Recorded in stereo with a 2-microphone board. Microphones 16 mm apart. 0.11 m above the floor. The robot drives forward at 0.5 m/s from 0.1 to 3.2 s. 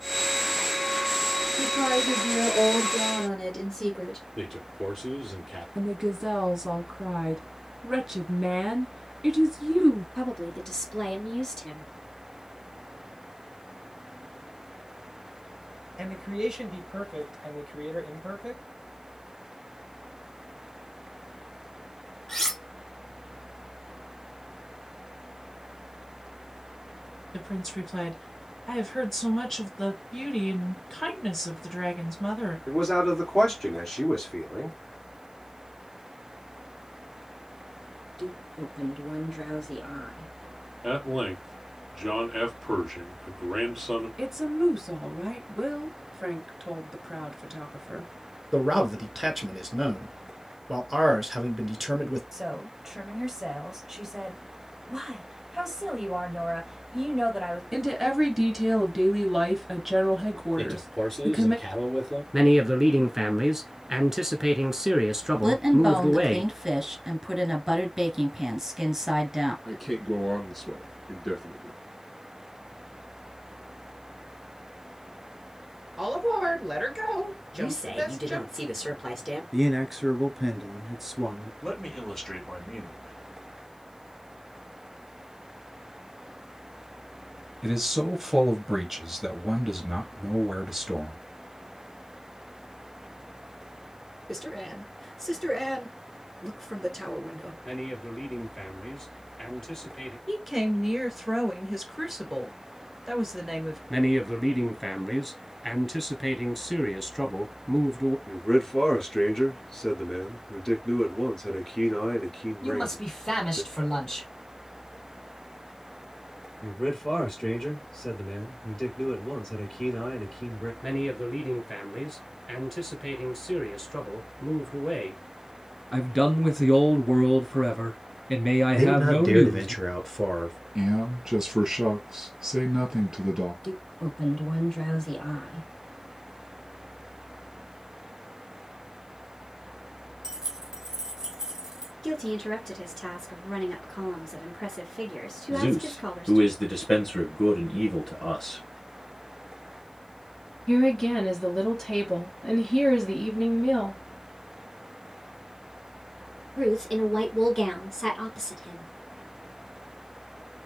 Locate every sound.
1.6 s a woman speaking: 30° left (ahead or behind), 2.5 m; by 4.2 s 40° left (ahead or behind), 1.9 m
4.3 s a man speaking: 20° left (ahead or behind), 1.9 m
5.8 s a woman speaking: 25° right (ahead or behind), 1.4 m
10.2 s a woman speaking: 40° left (ahead or behind), 1.3 m
16.0 s a man speaking: 20° right (ahead or behind), 1.7 m
22.3 s cutlery clinking: 25° left (ahead or behind), 1.0 m
27.3 s a woman speaking: 20° left (ahead or behind), 1.7 m
32.7 s a man speaking: 25° left (ahead or behind), 1.6 m
38.2 s a woman speaking: 15° left (ahead or behind), 1.7 m
40.8 s a man speaking: 5° right (ahead or behind), 2 m
44.2 s a woman speaking: 20° right (ahead or behind), 1.1 m
48.5 s a man speaking: 5° right (ahead or behind), 1.1 m
52.3 s a woman speaking: 15° right (ahead or behind), 2 m
57.7 s a woman speaking: 15° right (ahead or behind), 1.3 m
60.6 s a man speaking: 25° left (ahead or behind), 1.9 m
62.3 s a man speaking: 25° right (ahead or behind), 1.1 m
65.4 s a woman speaking: 25° right (ahead or behind), 1.2 m
69.7 s a man speaking: 10° left (ahead or behind), 1.8 m
76.0 s a woman speaking: 5° right (ahead or behind), 1.5 m
77.5 s a woman speaking: 15° left (ahead or behind), 1.6 m
79.5 s a man speaking: 5° right (ahead or behind), 1.3 m
81.6 s a man speaking: 35° left (ahead or behind), 2 m
87.6 s a man speaking: 10° right (ahead or behind), 1.4 m
94.3 s a man speaking: 20° left (ahead or behind), 1.2 m
97.6 s a man speaking: 40° left (ahead or behind), 2.5 m
100.3 s a woman speaking: centre (ahead or behind), 1.3 m
103.9 s a man speaking: 5° left (ahead or behind), 1.3 m
108.3 s a man speaking: 40° left (ahead or behind), 1.3 m
112.6 s a man speaking: 55° left (ahead or behind), 2.5 m
116.6 s a man speaking: 45° left (ahead or behind), 3 m
120.8 s a man speaking: 15° left (ahead or behind), 1.3 m
125.9 s a man speaking: centre (ahead or behind), 1.2 m
128.7 s a man speaking: 15° left (ahead or behind), 1.1 m
130.8 s a man speaking: 30° right (ahead or behind), 1.7 m
133.6 s a woman speaking: 45° left (ahead or behind), 2.5 m
140.2 s keys jangling: 20° right (ahead or behind), 2 m
142.0 s a woman speaking: 25° left (ahead or behind), 1.3 m
145.5 s a man speaking: 20° left (ahead or behind), 1.5 m
150.7 s a woman speaking: 25° left (ahead or behind), 2.0 m
156.6 s a woman speaking: 20° left (ahead or behind), 1.3 m